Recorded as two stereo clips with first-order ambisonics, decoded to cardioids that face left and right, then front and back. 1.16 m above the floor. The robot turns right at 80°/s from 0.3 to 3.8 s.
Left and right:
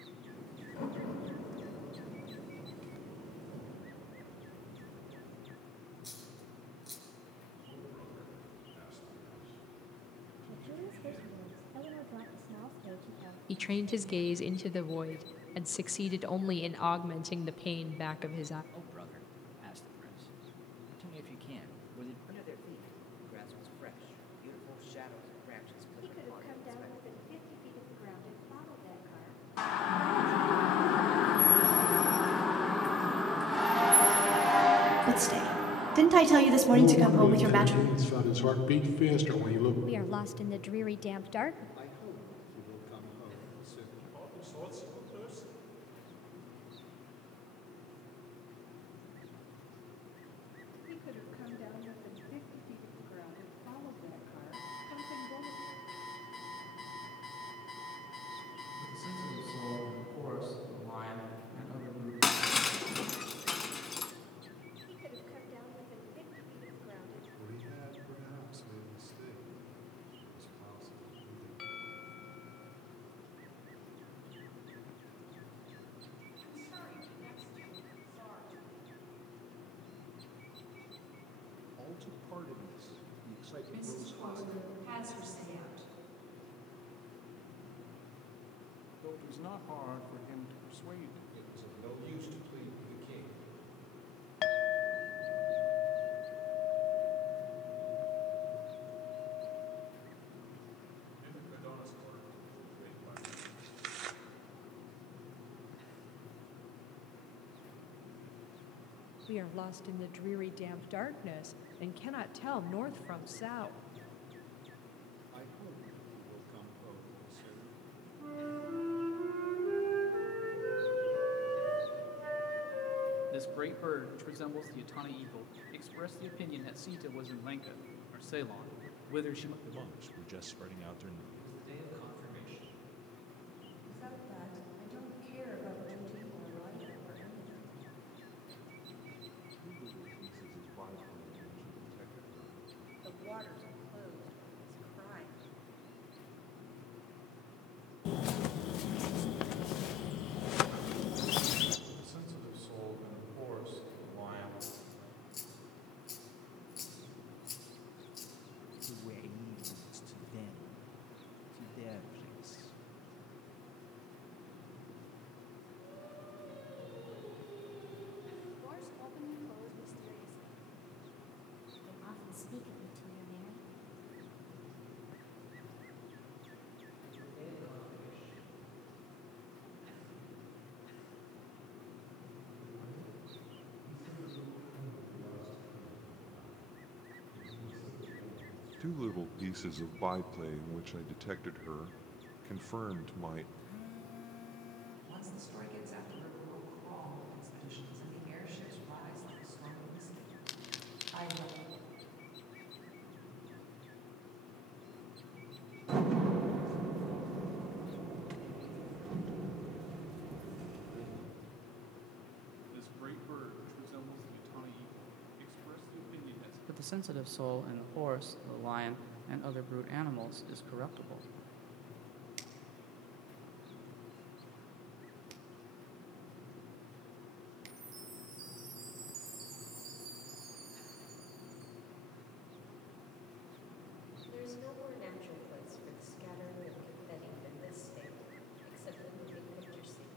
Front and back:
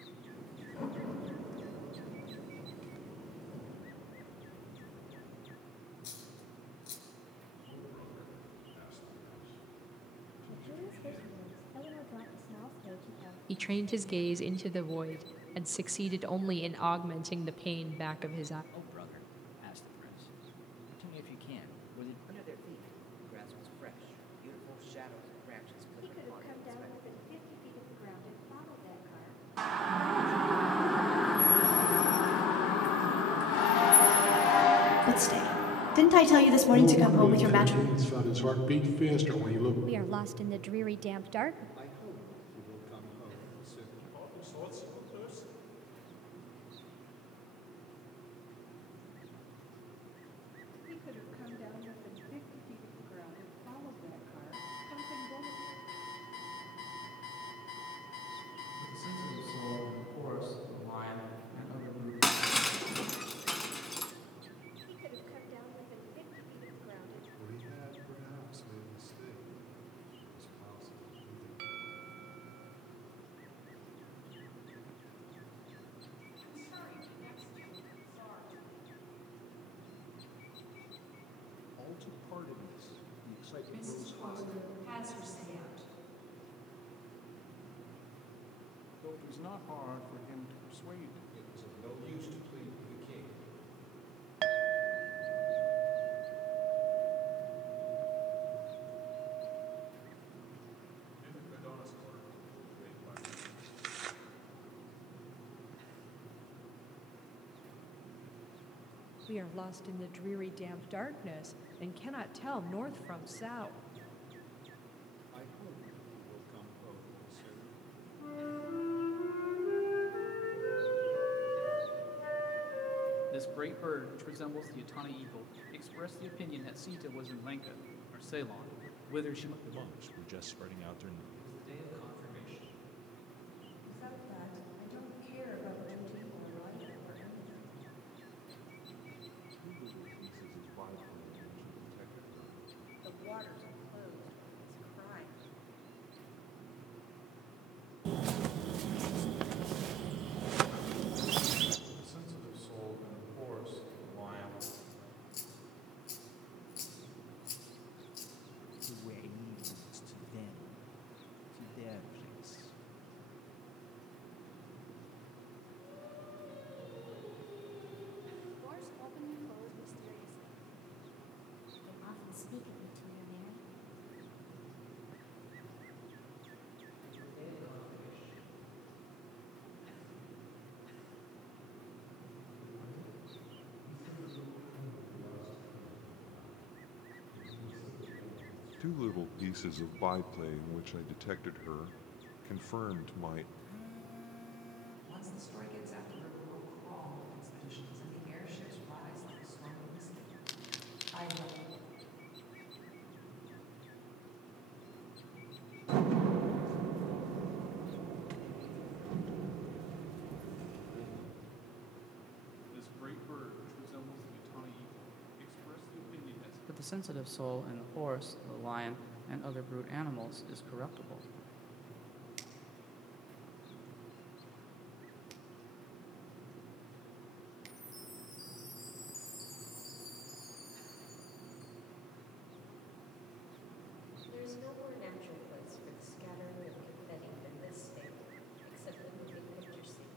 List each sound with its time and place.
0.7 s a door slam: 55° left, 3 m; by 5.4 s 55° right, 3 m
6.0 s a dropped coin: straight ahead, 3.5 m
7.7 s a man speaking: 10° right, 9.5 m
10.5 s a woman speaking: 70° right, 1.2 m
13.5 s a woman speaking: 105° left, 0.5 m
18.7 s a man speaking: straight ahead, 1.0 m
22.3 s a man speaking: 120° left, 2 m
26.0 s a woman speaking: 45° left, 2.5 m
29.6 s a siren: 115° left, 2 m; by 36.1 s 15° right, 4.5 m
35.1 s a woman speaking: 25° right, 2 m
36.7 s a man speaking: 80° left, 3 m
39.9 s a woman speaking: 140° left, 0.7 m
41.8 s a man speaking: 80° left, 3.5 m
44.0 s a man speaking: straight ahead, 4.5 m
50.9 s a woman speaking: 80° left, 1.8 m
54.5 s an alarm clock: 15° left, 5 m
58.8 s a man speaking: 5° left, 7.5 m
62.2 s breaking glass: 60° left, 1.1 m
64.9 s a woman speaking: 175° right, 2.5 m
67.4 s a man speaking: 125° right, 3.5 m
71.6 s a bell: 155° left, 1.6 m
76.4 s a woman speaking: straight ahead, 5 m
81.8 s a man speaking: 25° right, 1.3 m
83.7 s a woman speaking: 95° right, 9.5 m
89.0 s a man speaking: 55° left, 1.4 m
91.3 s a man speaking: 95° right, 5.5 m
94.4 s a clink: 135° left, 0.6 m
101.2 s a man speaking: 95° right, 6.5 m
103.2 s tearing paper: 125° right, 1.0 m
109.3 s a woman speaking: 85° left, 1.0 m
115.3 s a man speaking: 125° right, 2 m
118.2 s a flute: 30° right, 6.5 m
123.3 s a man speaking: 65° left, 1.2 m
129.7 s a man speaking: 155° right, 0.9 m
131.3 s a man speaking: 90° right, 8.5 m
133.8 s a woman speaking: 5° left, 7 m
139.6 s a man speaking: 175° right, 2.0 m
143.0 s a woman speaking: 20° right, 2 m
148.1 s a bird: 130° left, 0.8 m
151.9 s a man speaking: 90° right, 5 m
154.6 s a dropped coin: 25° left, 3 m
158.9 s a man speaking: 50° left, 0.8 m
165.8 s singing: 35° right, 7 m
168.6 s a woman speaking: 135° left, 3 m
171.8 s a woman speaking: 15° left, 2.5 m
177.0 s a man speaking: 25° left, 7 m
182.6 s a man speaking: 25° right, 6.5 m
188.8 s a man speaking: 10° right, 0.6 m
193.6 s a phone buzzing: 70° left, 1.4 m
195.1 s a woman speaking: 75° right, 8 m
200.5 s a pop: 45° left, 1.6 m
205.9 s a door slam: 150° right, 2 m
212.7 s a man speaking: 80° right, 2.5 m
216.7 s a man speaking: 100° right, 0.9 m
222.4 s a finger snap: 120° right, 1.6 m
227.7 s a chime: 55° right, 8.5 m
234.3 s a woman speaking: 45° left, 5.5 m